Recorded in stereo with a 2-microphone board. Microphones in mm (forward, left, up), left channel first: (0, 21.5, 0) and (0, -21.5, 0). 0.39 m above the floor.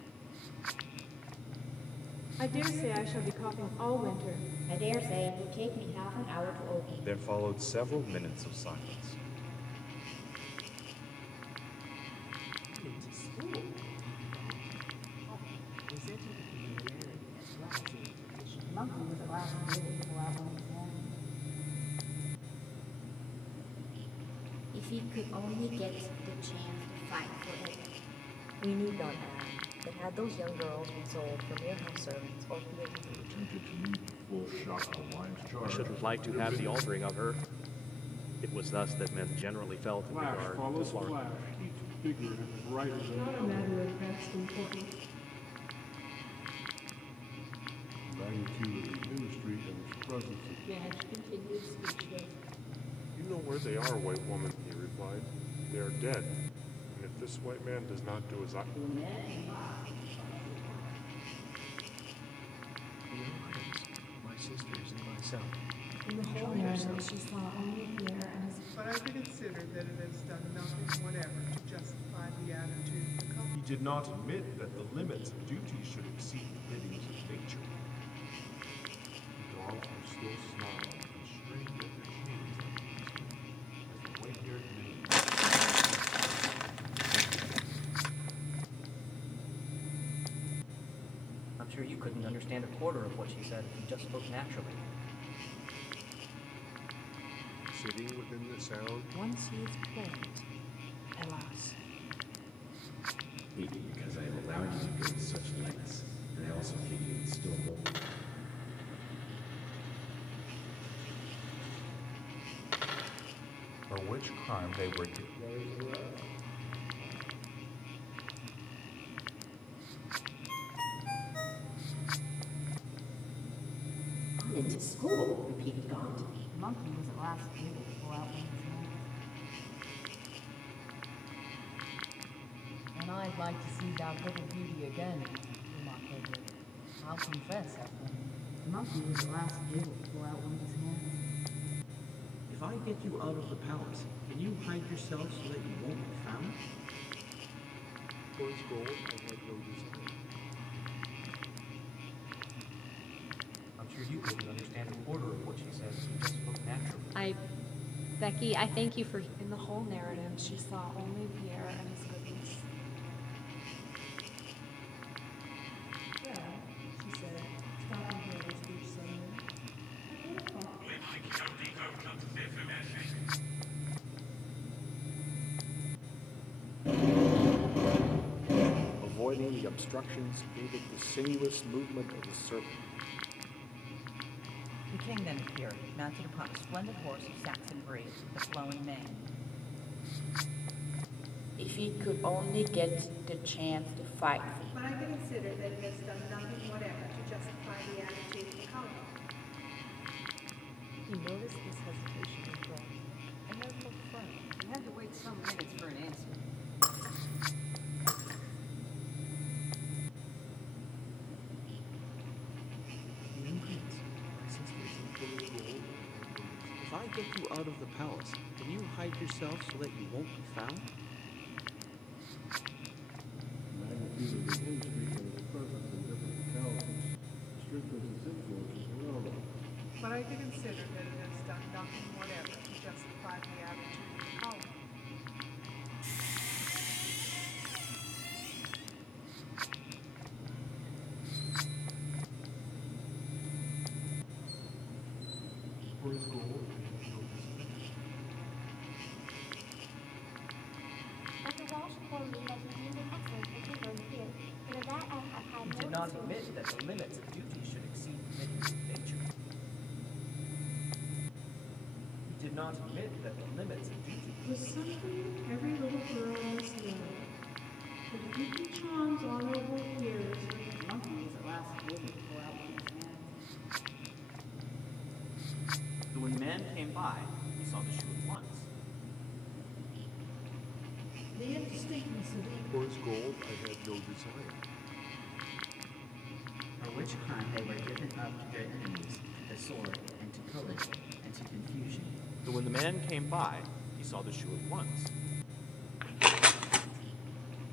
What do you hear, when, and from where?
2.4 s a woman speaking: 5° right (ahead or behind), 1.9 m
4.7 s a woman speaking: 35° right (ahead or behind), 7 m
7.0 s a man speaking: 20° left (ahead or behind), 1.4 m
12.6 s a woman speaking: 45° right (ahead or behind), 4.5 m
18.7 s a woman speaking: 35° right (ahead or behind), 3 m
24.7 s a woman speaking: 60° right (ahead or behind), 4.5 m
28.6 s a woman speaking: 25° right (ahead or behind), 1.5 m
33.0 s a man speaking: 75° right (ahead or behind), 4.5 m
35.6 s a man speaking: 25° left (ahead or behind), 0.8 m
40.1 s a man speaking: 50° right (ahead or behind), 3 m
43.1 s a woman speaking: 80° right, 7.5 m
48.1 s a man speaking: 45° right (ahead or behind), 2.5 m
50.7 s a woman speaking: 35° right (ahead or behind), 7 m
53.2 s a man speaking: 5° left (ahead or behind), 1.3 m
58.7 s a man speaking: 70° right (ahead or behind), 9 m
63.1 s a man speaking: 35° right (ahead or behind), 1.6 m
66.0 s a woman speaking: 80° right, 7.5 m
68.7 s a woman speaking: 20° right (ahead or behind), 3 m
73.5 s a man speaking: 10° right (ahead or behind), 2 m
79.4 s a man speaking: 35° right (ahead or behind), 2.5 m
85.1 s crumpling: 15° right (ahead or behind), 1.1 m
91.6 s a man speaking: 40° right (ahead or behind), 2.5 m
97.7 s a man speaking: 15° right (ahead or behind), 0.9 m
99.1 s a woman speaking: 35° left (ahead or behind), 1.0 m
103.6 s a man speaking: 65° right (ahead or behind), 6 m
107.8 s a dropped coin: 55° right (ahead or behind), 8 m
113.9 s a man speaking: 55° left (ahead or behind), 1.5 m
115.3 s a man speaking: 60° right (ahead or behind), 7 m
120.5 s a ringtone: 25° left (ahead or behind), 0.5 m
124.3 s a woman speaking: 55° right (ahead or behind), 9 m
126.5 s a woman speaking: 30° right (ahead or behind), 3.5 m
132.9 s a woman speaking: 5° right (ahead or behind), 2 m
138.6 s a woman speaking: 20° right (ahead or behind), 3 m
142.5 s a woman speaking: 75° right (ahead or behind), 5 m
148.4 s a man speaking: 5° right (ahead or behind), 1.0 m
153.8 s a man speaking: 30° right (ahead or behind), 3.5 m
157.2 s a woman speaking: 20° left (ahead or behind), 1.1 m
159.4 s a woman speaking: 40° right (ahead or behind), 2.5 m
166.2 s a woman speaking: 80° right, 9.5 m
170.8 s whispering: 80° right, 4 m
176.8 s a drill: 60° right (ahead or behind), 6 m
179.0 s a man speaking: 40° left (ahead or behind), 1.0 m
184.9 s a woman speaking: 50° right (ahead or behind), 1.6 m
191.6 s a woman speaking: 40° left (ahead or behind), 1.7 m
194.7 s a woman speaking: 60° right (ahead or behind), 7.5 m
201.1 s a woman speaking: 50° right (ahead or behind), 1.5 m
204.6 s a man speaking: 45° right (ahead or behind), 3 m
206.8 s breaking glass: 80° right, 2 m
213.3 s a man speaking: 75° right (ahead or behind), 4.5 m
215.2 s a man speaking: 70° right (ahead or behind), 4 m
216.8 s a woman speaking: 10° right (ahead or behind), 0.9 m
223.7 s a man speaking: 55° right (ahead or behind), 3.5 m
230.0 s a woman speaking: 40° right (ahead or behind), 2 m
236.0 s a squeak: 85° right, 5.5 m
240.0 s a squeak: 75° right (ahead or behind), 5 m
246.0 s a man speaking: 35° right (ahead or behind), 3.5 m
251.4 s a woman speaking: 65° right (ahead or behind), 2.5 m
255.7 s a man speaking: 65° right (ahead or behind), 2.5 m
262.3 s a man speaking: 60° right (ahead or behind), 2.5 m
264.4 s a woman speaking: 35° right (ahead or behind), 6 m
270.8 s a woman speaking: 55° right (ahead or behind), 5 m
276.1 s a man speaking: 55° right (ahead or behind), 3.5 m
281.4 s a man speaking: 80° right, 6.5 m
282.7 s a man speaking: 15° right (ahead or behind), 1.0 m
286.8 s a man speaking: 80° right, 5 m
292.5 s a man speaking: 15° left (ahead or behind), 0.9 m
296.0 s tearing paper: 25° right (ahead or behind), 0.6 m